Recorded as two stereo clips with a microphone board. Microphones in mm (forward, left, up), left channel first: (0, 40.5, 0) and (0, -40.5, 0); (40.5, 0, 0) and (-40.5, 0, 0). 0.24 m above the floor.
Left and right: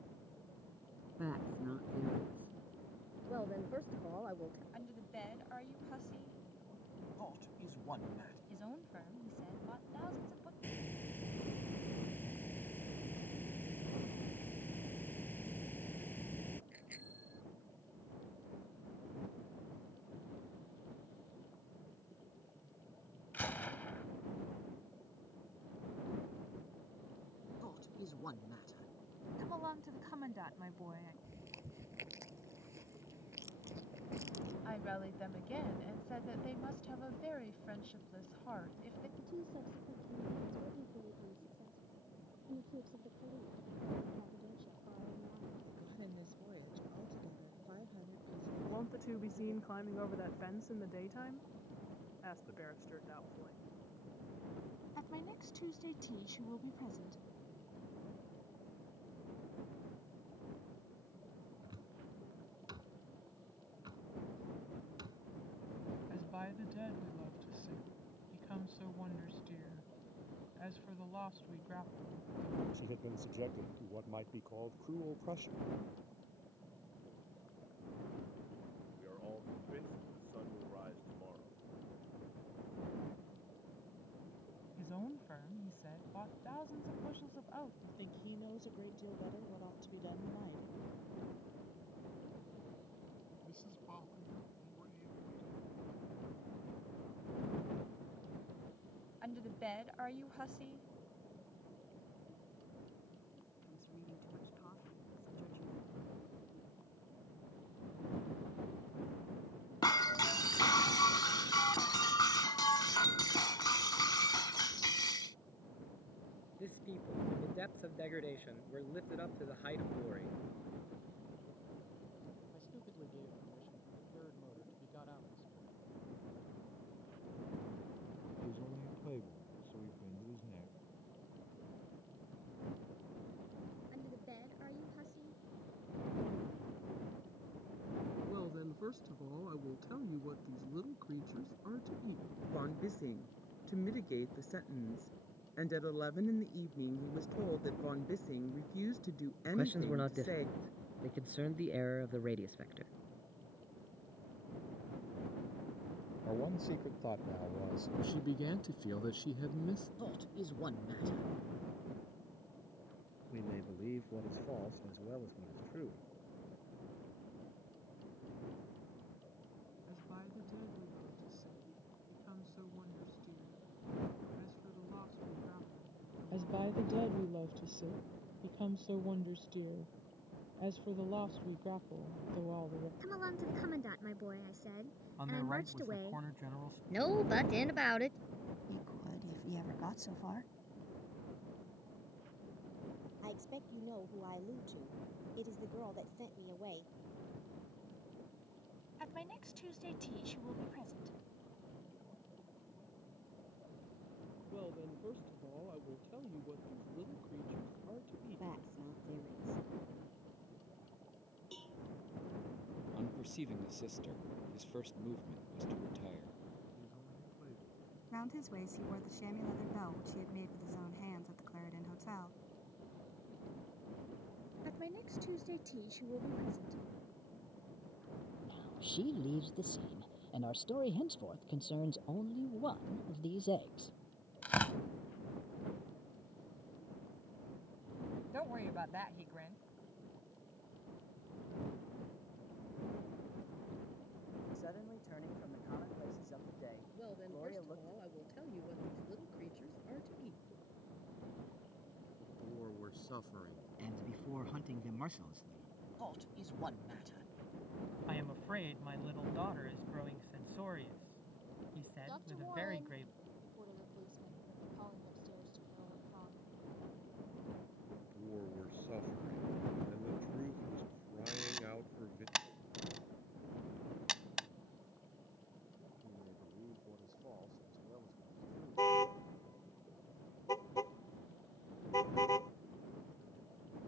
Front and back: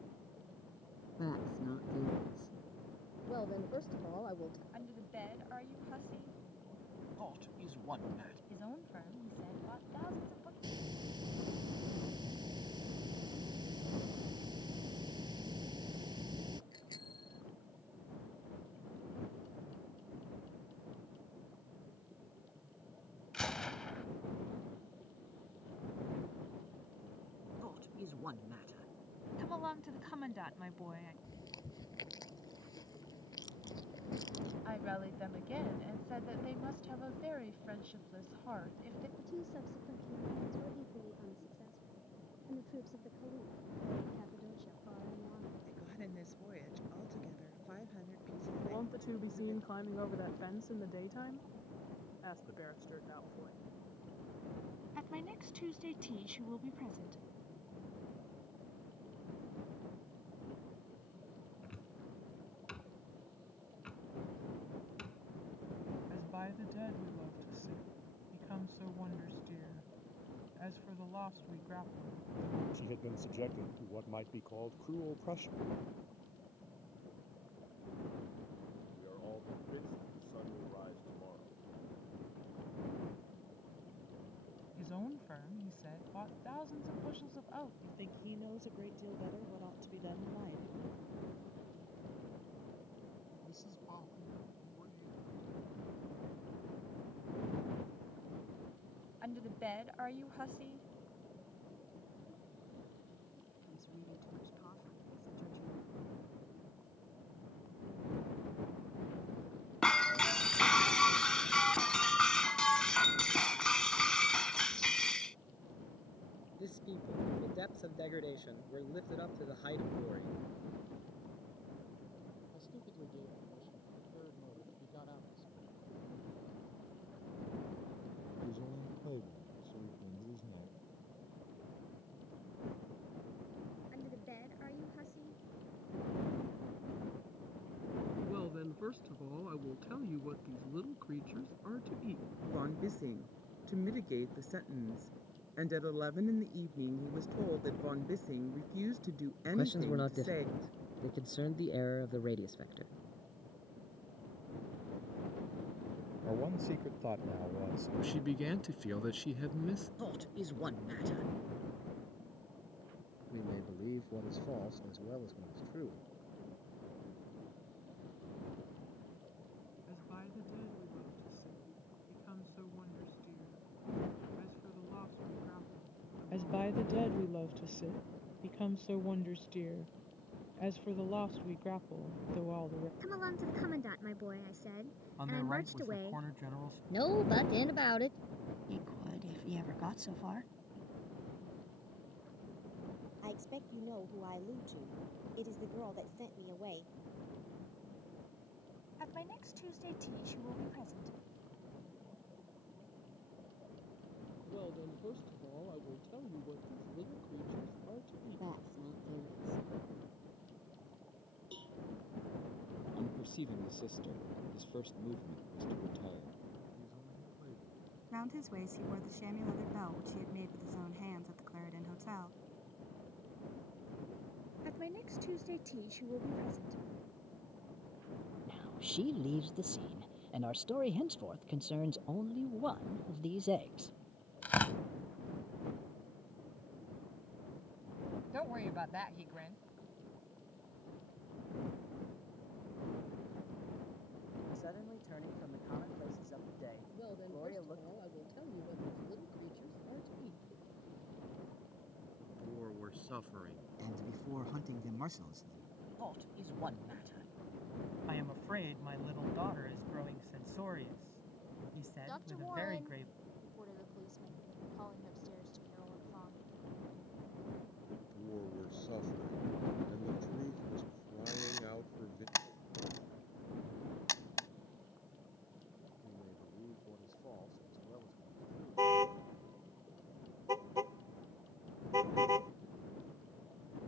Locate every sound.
1.2 s a woman speaking: 20° right
3.2 s a woman speaking: 20° right
4.7 s a woman speaking: 160° left
7.2 s a man speaking: 120° left
8.5 s a woman speaking: 20° right
10.6 s a hiss: 155° left
16.7 s a bicycle bell: 20° right
23.3 s a gunshot: 70° left
27.6 s a man speaking: 120° left
29.4 s a woman speaking: 100° right
31.2 s chewing: 35° right
34.6 s a woman speaking: 140° left
39.2 s a woman speaking: 90° right
45.6 s a woman speaking: 90° right
48.6 s a woman speaking: 35° left
55.0 s a woman speaking: 105° left
61.6 s a cupboard door: 80° right
66.1 s a woman speaking: 150° right
72.7 s a man speaking: 45° right
79.0 s a man speaking: 20° right
84.8 s a woman speaking: 60° left
87.8 s a woman speaking: 130° left
93.4 s a man speaking: 20° left
99.2 s a woman speaking: 145° right
103.5 s a woman speaking: 35° left
109.8 s breaking glass: 80° left
116.6 s a man speaking: 25° left
122.5 s a man speaking: 20° left
128.4 s a man speaking: 25° left
133.9 s a woman speaking: 50° right
138.2 s a woman speaking: 110° right
142.5 s a woman speaking: 135° left
149.4 s a man speaking: 20° right
156.2 s a man speaking: 130° left
158.0 s a man speaking: 95° left
160.0 s a man speaking: 90° left
163.3 s a man speaking: 35° left
169.9 s a woman speaking: 55° right
176.3 s a woman speaking: 75° right
183.0 s a woman speaking: 130° right
185.2 s a man speaking: 135° right
186.9 s a woman speaking: straight ahead
188.7 s a woman speaking: 110° left
193.2 s a woman speaking: 135° right
199.0 s a woman speaking: 10° left
204.5 s a woman speaking: 20° right
208.4 s a woman speaking: 150° right
211.5 s a cowbell: 175° left
212.9 s a man speaking: straight ahead
216.8 s a man speaking: 155° left
218.1 s a woman speaking: 130° left
224.6 s a woman speaking: 130° right
228.5 s a man speaking: 100° left
234.4 s tearing paper: 45° left
238.3 s a woman speaking: 120° right
244.6 s a man speaking: 45° left
246.9 s a woman speaking: 5° left
252.2 s a man speaking: 105° left
253.8 s a man speaking: 160° right
256.0 s a man speaking: 175° right
258.1 s a woman speaking: 145° right
262.1 s a woman speaking: 85° right
267.9 s a man speaking: 25° right
271.3 s a camera shutter: 10° right
276.0 s a man speaking: 45° right
278.8 s a car horn: 135° left